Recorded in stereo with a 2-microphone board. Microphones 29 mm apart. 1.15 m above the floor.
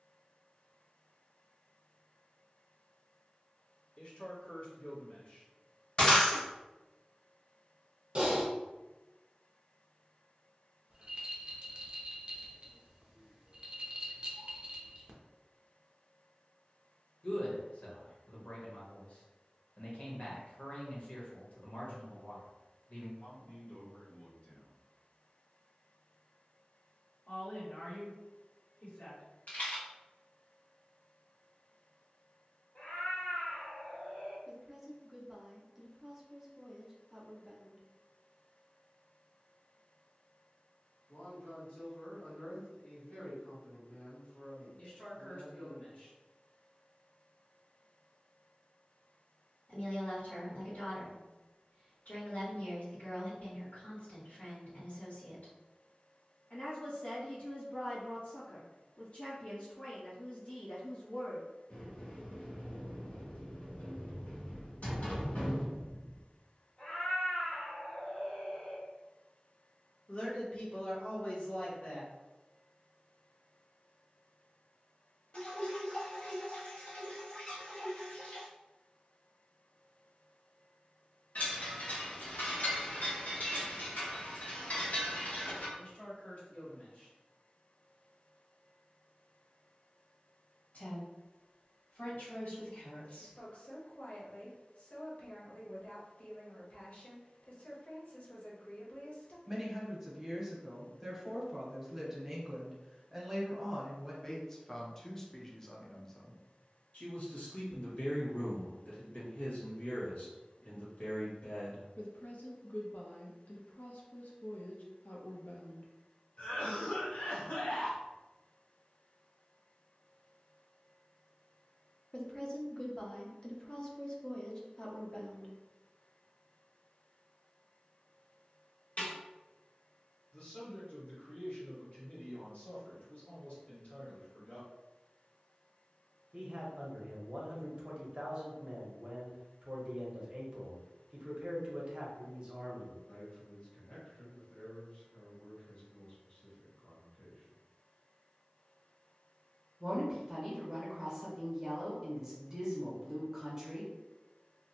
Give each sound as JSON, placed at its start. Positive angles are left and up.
{"t": 4.0, "sound": "a man speaking", "side_deg": 70, "distance_m": 1.3}
{"t": 6.0, "sound": "breaking glass", "side_deg": 35, "distance_m": 1.2}
{"t": 8.2, "sound": "typing on a keyboard", "side_deg": -40, "distance_m": 1.0}
{"t": 10.9, "sound": "a rattle", "side_deg": -30, "distance_m": 0.5}
{"t": 17.2, "sound": "a man speaking", "side_deg": 60, "distance_m": 1.1}
{"t": 23.2, "sound": "a man speaking", "side_deg": 75, "distance_m": 1.4}
{"t": 27.3, "sound": "a woman speaking", "side_deg": 70, "distance_m": 1.5}
{"t": 29.5, "sound": "a rattle", "side_deg": 55, "distance_m": 0.7}
{"t": 32.8, "sound": "a cat meowing", "side_deg": 55, "distance_m": 1.3}
{"t": 34.5, "sound": "a woman speaking", "side_deg": -5, "distance_m": 0.6}
{"t": 41.1, "sound": "a man speaking", "side_deg": 65, "distance_m": 1.4}
{"t": 44.8, "sound": "a man speaking", "side_deg": 70, "distance_m": 1.6}
{"t": 49.7, "sound": "a woman speaking", "side_deg": 75, "distance_m": 1.3}
{"t": 56.5, "sound": "a woman speaking", "side_deg": 50, "distance_m": 1.3}
{"t": 61.7, "sound": "a sliding door", "side_deg": 55, "distance_m": 1.7}
{"t": 66.8, "sound": "a cat meowing", "side_deg": 40, "distance_m": 1.3}
{"t": 70.1, "sound": "a man speaking", "side_deg": 45, "distance_m": 1.0}
{"t": 75.3, "sound": "dripping", "side_deg": 50, "distance_m": 0.9}
{"t": 77.5, "sound": "a squeak", "side_deg": 30, "distance_m": 1.0}
{"t": 81.3, "sound": "a chime", "side_deg": 70, "distance_m": 0.9}
{"t": 85.8, "sound": "a man speaking", "side_deg": 50, "distance_m": 1.0}
{"t": 90.7, "sound": "a woman speaking", "side_deg": 75, "distance_m": 1.7}
{"t": 93.1, "sound": "a woman speaking", "side_deg": 55, "distance_m": 0.9}
{"t": 99.5, "sound": "a woman speaking", "side_deg": 0, "distance_m": 0.9}
{"t": 104.2, "sound": "a man speaking", "side_deg": 15, "distance_m": 0.6}
{"t": 106.9, "sound": "a man speaking", "side_deg": 65, "distance_m": 1.3}
{"t": 112.0, "sound": "a woman speaking", "side_deg": 65, "distance_m": 0.6}
{"t": 116.4, "sound": "a cough", "side_deg": 65, "distance_m": 1.2}
{"t": 122.1, "sound": "a woman speaking", "side_deg": 35, "distance_m": 0.6}
{"t": 129.0, "sound": "a snare drum", "side_deg": 65, "distance_m": 1.6}
{"t": 130.3, "sound": "a man speaking", "side_deg": 70, "distance_m": 1.7}
{"t": 136.3, "sound": "a man speaking", "side_deg": -35, "distance_m": 0.7}
{"t": 143.1, "sound": "a man speaking", "side_deg": 40, "distance_m": 1.1}
{"t": 149.8, "sound": "a woman speaking", "side_deg": -20, "distance_m": 0.9}